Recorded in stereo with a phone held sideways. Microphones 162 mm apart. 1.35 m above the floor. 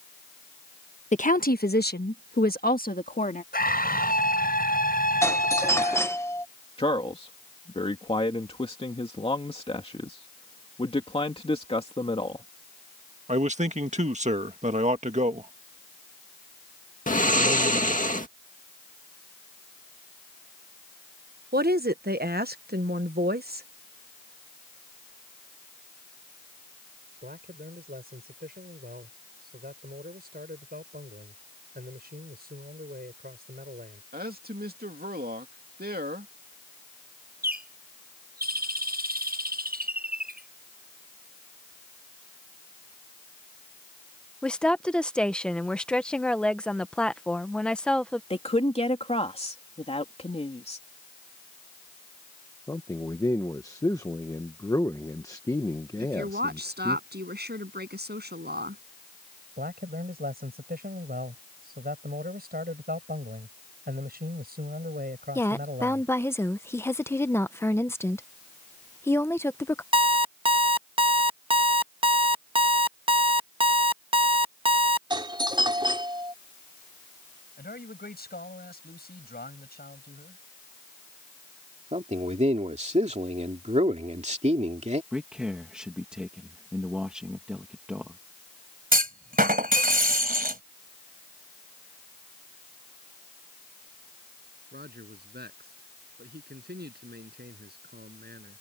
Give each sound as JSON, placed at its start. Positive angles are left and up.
{"t": 1.1, "sound": "a woman speaking", "side_deg": 45}
{"t": 3.5, "sound": "a scream", "side_deg": 65}
{"t": 5.2, "sound": "a doorbell", "side_deg": 15}
{"t": 6.8, "sound": "a man speaking", "side_deg": 35}
{"t": 13.3, "sound": "a man speaking", "side_deg": -45}
{"t": 17.1, "sound": "snoring", "side_deg": 55}
{"t": 21.5, "sound": "a woman speaking", "side_deg": -75}
{"t": 27.2, "sound": "a man speaking", "side_deg": -75}
{"t": 34.1, "sound": "a man speaking", "side_deg": -70}
{"t": 37.4, "sound": "a bird", "side_deg": -65}
{"t": 44.4, "sound": "a woman speaking", "side_deg": 5}
{"t": 48.3, "sound": "a woman speaking", "side_deg": 40}
{"t": 52.7, "sound": "a man speaking", "side_deg": 20}
{"t": 56.0, "sound": "a woman speaking", "side_deg": -85}
{"t": 59.6, "sound": "a man speaking", "side_deg": -70}
{"t": 65.3, "sound": "a woman speaking", "side_deg": 15}
{"t": 69.9, "sound": "an alarm clock", "side_deg": -35}
{"t": 75.1, "sound": "a doorbell", "side_deg": -30}
{"t": 77.6, "sound": "a man speaking", "side_deg": 75}
{"t": 81.9, "sound": "a man speaking", "side_deg": -45}
{"t": 85.1, "sound": "a man speaking", "side_deg": -5}
{"t": 88.9, "sound": "a clunk", "side_deg": -65}
{"t": 94.7, "sound": "a man speaking", "side_deg": -80}